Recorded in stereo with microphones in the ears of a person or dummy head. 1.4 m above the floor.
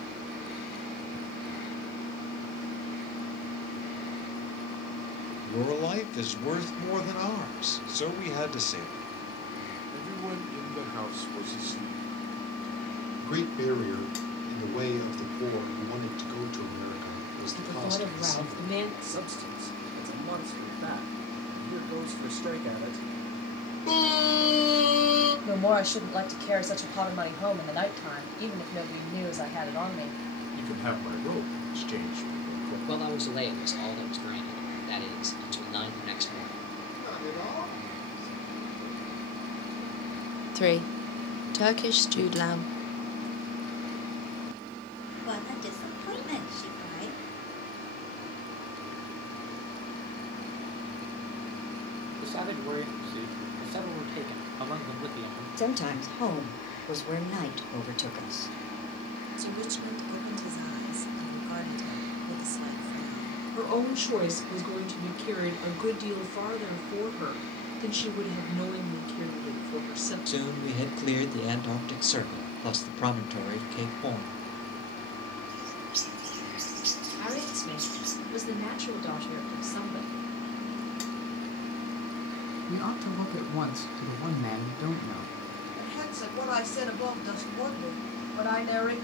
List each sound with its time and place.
5.5 s a man speaking: 45° left (ahead or behind), 0.7 m
9.9 s a man speaking: 10° right (ahead or behind), 0.6 m
13.2 s a man speaking: 60° left (ahead or behind), 2.5 m
17.6 s a woman speaking: 60° left (ahead or behind), 3 m
19.0 s a man speaking: 55° right (ahead or behind), 0.6 m
23.9 s a scream: 50° left (ahead or behind), 1.7 m
25.4 s a woman speaking: 20° left (ahead or behind), 1.2 m
30.6 s a man speaking: 85° left, 1.7 m
32.9 s a man speaking: 35° left (ahead or behind), 1.2 m
37.0 s a man speaking: 75° left (ahead or behind), 3 m
40.5 s a woman speaking: 70° left (ahead or behind), 0.5 m
45.2 s a woman speaking: 55° left (ahead or behind), 3.5 m
52.2 s a man speaking: 25° right (ahead or behind), 0.7 m
55.6 s a woman speaking: 45° left (ahead or behind), 0.9 m
59.4 s a woman speaking: 70° right (ahead or behind), 0.6 m
63.5 s a woman speaking: 80° left, 1.9 m
70.3 s a man speaking: 35° left (ahead or behind), 0.8 m
75.5 s a bird: 10° right (ahead or behind), 1.0 m
77.2 s a woman speaking: 60° left (ahead or behind), 2.5 m
82.7 s a man speaking: 70° left (ahead or behind), 1.2 m
85.8 s a woman speaking: 85° left, 1.2 m